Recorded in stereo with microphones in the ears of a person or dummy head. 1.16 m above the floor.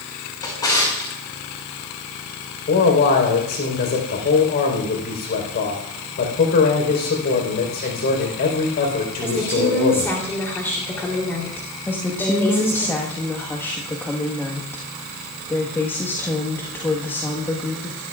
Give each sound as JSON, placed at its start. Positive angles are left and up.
{"t": 0.4, "sound": "a drawer", "side_deg": 15, "distance_m": 5.0}
{"t": 2.7, "sound": "a man speaking", "side_deg": 45, "distance_m": 4.0}
{"t": 9.2, "sound": "a woman speaking", "side_deg": 10, "distance_m": 3.0}
{"t": 11.9, "sound": "a woman speaking", "side_deg": 15, "distance_m": 1.5}